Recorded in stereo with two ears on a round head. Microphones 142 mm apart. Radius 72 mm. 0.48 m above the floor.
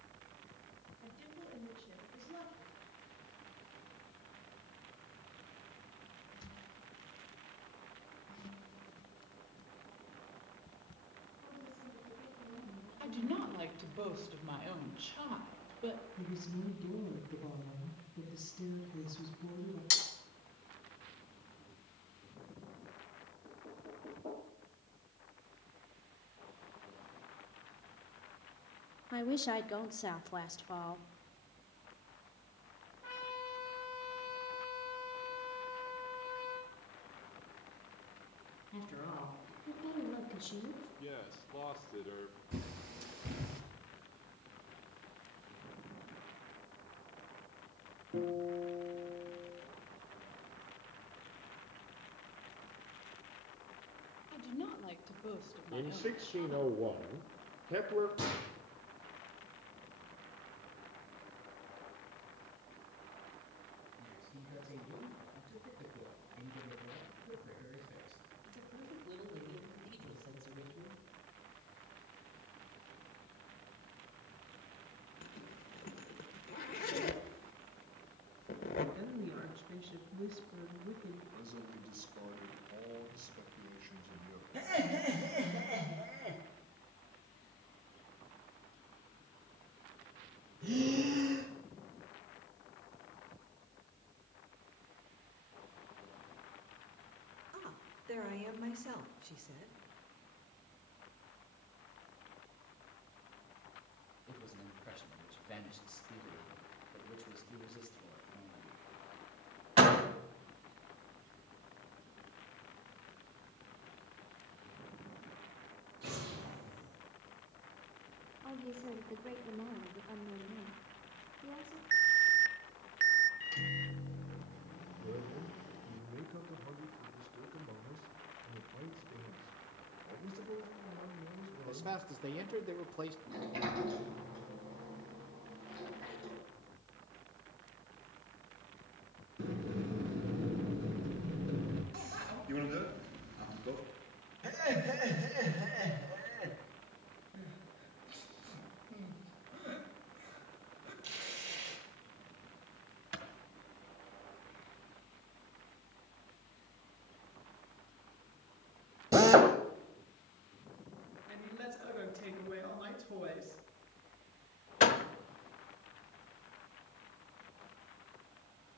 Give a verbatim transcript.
A dimple in the chin is lovely. I do not like to boast of my own child, but... There was no door at the bottom, but the staircase was boarded up. I wish I'd gone south last fall. After all, what better luck could she hope for? Yes, lost it, or... I do not like to boast of my own. In sixteen oh one, Kepler... Next, he cuts a wooden rod to fit the coil. Into the thread, the pricker is fixed. It's a perfect little Lady of the Cathedral sense of ritual. Then the Archbishop whispered wickedly, resolutely discarded all the speculations of the others. Ah, there I am myself, she said. It was an impression which vanished speedily, but which was irresistible at the moment. Augeas heard of the great renown of the unknown men. He also... Well then, we make up the hundred for Mister Combonus, and the fight stands. What do you suppose the unknown man has done? As fast as they entered, they were placed... You want to do it? Um, go. And he lets Uggug take away all my toys.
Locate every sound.
1.0 s a woman speaking: 45° right (ahead or behind), 7 m
6.3 s a squeak: 30° left (ahead or behind), 0.7 m
11.4 s a woman speaking: 45° right (ahead or behind), 4.5 m
13.0 s a woman speaking: 40° right (ahead or behind), 2 m
16.2 s a woman speaking: 30° left (ahead or behind), 4.5 m
19.9 s breaking glass: 75° left (ahead or behind), 2.5 m
23.4 s knocking: 40° right (ahead or behind), 6 m
29.1 s a woman speaking: 25° left (ahead or behind), 0.7 m
33.0 s a trumpet: 10° right (ahead or behind), 9.5 m
38.7 s a woman speaking: 30° left (ahead or behind), 4.5 m
41.0 s a man speaking: 35° left (ahead or behind), 1.1 m
42.5 s a bird: 60° right (ahead or behind), 3 m
48.1 s a guitar: 65° right (ahead or behind), 5.5 m
54.3 s a woman speaking: 45° left (ahead or behind), 1.3 m
55.7 s a man speaking: 35° right (ahead or behind), 1.1 m
58.2 s a gunshot: 30° right (ahead or behind), 9 m
64.0 s a man speaking: 60° right (ahead or behind), 6.5 m
68.5 s a man speaking: 60° right (ahead or behind), 3.5 m
75.2 s a zipper: 60° left (ahead or behind), 1.5 m
79.0 s a woman speaking: 75° right (ahead or behind), 4 m
81.3 s a man speaking: 60° right (ahead or behind), 2.5 m
84.5 s laughter: 45° right (ahead or behind), 2.5 m
90.6 s breathing: 60° right (ahead or behind), 4 m
97.5 s a woman speaking: 55° right (ahead or behind), 2 m
104.3 s a man speaking: 5° left (ahead or behind), 3 m
109.8 s a door slam: 35° right (ahead or behind), 3 m
116.0 s an explosion: 65° right (ahead or behind), 3.5 m
118.4 s a woman speaking: 10° right (ahead or behind), 1.0 m
121.9 s an alarm: 55° right (ahead or behind), 0.6 m
123.4 s a microwave: 50° left (ahead or behind), 0.8 m
125.0 s a man speaking: 60° right (ahead or behind), 1.7 m
131.7 s a man speaking: 30° right (ahead or behind), 1.0 m
133.3 s a sliding door: 30° right (ahead or behind), 4 m
139.4 s a sliding door: 80° right, 3.5 m
141.9 s a bicycle bell: 70° right (ahead or behind), 3.5 m
144.4 s laughter: 40° right (ahead or behind), 2.5 m
147.3 s crying: 35° right (ahead or behind), 2.5 m
151.0 s tearing paper: 85° right, 4.5 m
153.1 s a clap: 75° right (ahead or behind), 2.5 m
159.1 s a drill: 20° right (ahead or behind), 1.5 m
161.3 s a man speaking: 60° right (ahead or behind), 5.5 m
164.8 s a door slam: 50° left (ahead or behind), 1.3 m